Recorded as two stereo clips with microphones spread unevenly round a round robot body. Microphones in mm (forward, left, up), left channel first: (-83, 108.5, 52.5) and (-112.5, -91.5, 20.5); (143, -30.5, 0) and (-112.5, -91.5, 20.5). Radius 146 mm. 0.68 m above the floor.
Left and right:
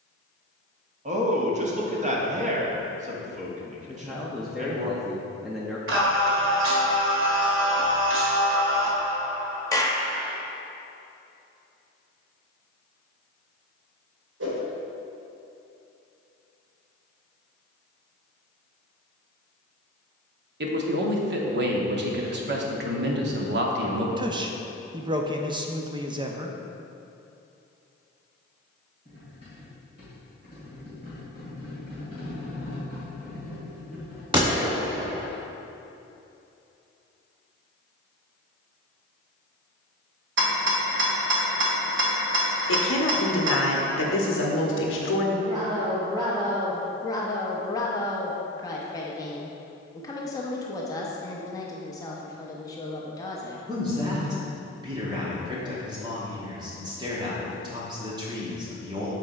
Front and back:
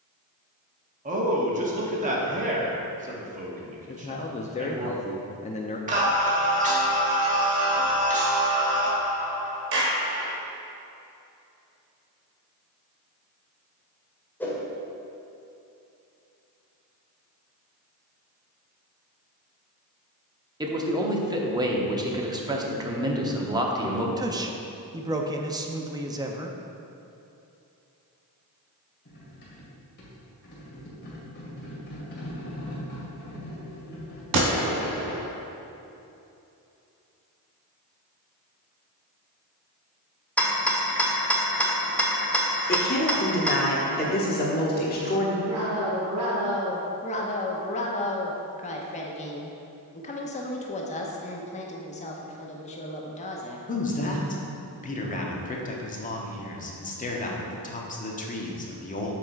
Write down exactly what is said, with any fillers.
Oh, just look at that hair, said the folk in the kitchen. No, this very wealthy, and the ner It was the only fit way in which he could express the tremendous and lofty emo Tush! He broke in as smoothly as ever. It cannot be denied that this is a most extraordin "Bravo! Bravo! Bravo! Bravo!" cried Fred again, and coming suddenly towards us and planting himself in front of Monsieur Robert Darzac. "Who's that?" Peter Rabbit pricked up his long ears and stared up at the tops of the trees of the Old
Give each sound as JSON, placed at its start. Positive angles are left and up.
{"t": 1.1, "sound": "a man speaking", "azimuth_deg": -115, "distance_m": 1.4}
{"t": 3.9, "sound": "a man speaking", "azimuth_deg": -20, "distance_m": 0.5}
{"t": 5.9, "sound": "singing", "azimuth_deg": -105, "distance_m": 1.5}
{"t": 9.7, "sound": "a clap", "azimuth_deg": 160, "distance_m": 1.0}
{"t": 14.4, "sound": "a whoosh", "azimuth_deg": -70, "distance_m": 1.6}
{"t": 20.6, "sound": "a man speaking", "azimuth_deg": -90, "distance_m": 1.0}
{"t": 24.2, "sound": "a man speaking", "azimuth_deg": -95, "distance_m": 0.6}
{"t": 29.1, "sound": "cutlery clinking", "azimuth_deg": -35, "distance_m": 2.0}
{"t": 34.3, "sound": "a gunshot", "azimuth_deg": -165, "distance_m": 2.0}
{"t": 40.4, "sound": "a rattle", "azimuth_deg": -70, "distance_m": 1.2}
{"t": 42.7, "sound": "a woman speaking", "azimuth_deg": 65, "distance_m": 1.0}
{"t": 45.4, "sound": "a woman speaking", "azimuth_deg": -160, "distance_m": 1.5}
{"t": 47.0, "sound": "a woman speaking", "azimuth_deg": 10, "distance_m": 0.8}
{"t": 53.7, "sound": "a man speaking", "azimuth_deg": -40, "distance_m": 1.1}